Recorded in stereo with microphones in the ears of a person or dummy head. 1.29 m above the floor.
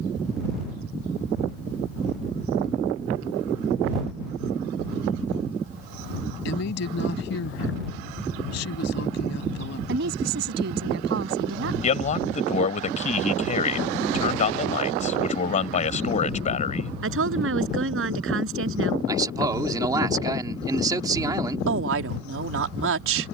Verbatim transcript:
Emmy did not hear her. She was looking at Philip. And these vicissitudes in their policy did not... He unlocked the door with a key he carried, turned on the lights, which were run by a storage battery. I told him I was going on to Constantinople. I suppose, in Alaska and in the South Sea Island. Oh, I don't know, not much.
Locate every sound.
6.5 s a woman speaking: 75° left (ahead or behind)
9.9 s a woman speaking: 70° right (ahead or behind)
11.8 s a man speaking: 40° left (ahead or behind)
17.0 s a woman speaking: 80° right
19.1 s a man speaking: 20° right (ahead or behind)
21.7 s a woman speaking: 80° right